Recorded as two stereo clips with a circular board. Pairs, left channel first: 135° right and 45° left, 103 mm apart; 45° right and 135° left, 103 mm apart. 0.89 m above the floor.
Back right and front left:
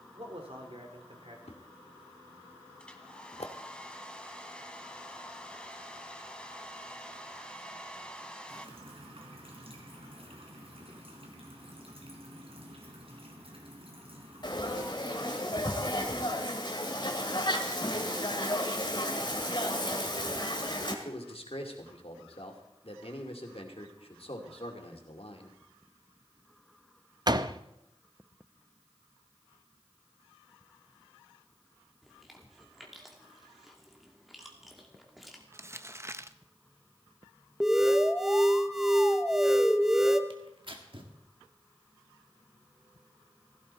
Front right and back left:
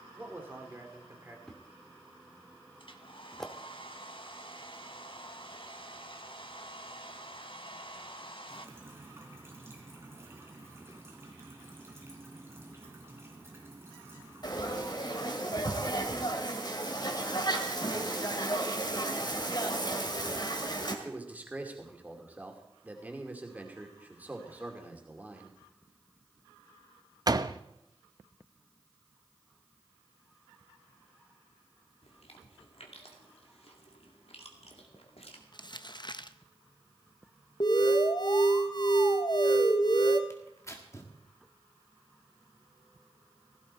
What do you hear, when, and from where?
0.1 s a man speaking: 70° left, 3 m
1.5 s a thud: 130° right, 1.3 m
2.8 s a hair dryer: 55° right, 1.2 m
8.5 s dripping: 70° left, 3 m
14.4 s frying: 90° right, 2.0 m
21.1 s a man speaking: 150° right, 2.5 m
27.3 s a door slam: 90° left, 0.6 m
32.0 s chewing: 45° right, 2 m
35.5 s crumpling: 15° right, 0.6 m
37.6 s an alarm: 40° right, 1.0 m
40.3 s tearing paper: 15° left, 1.9 m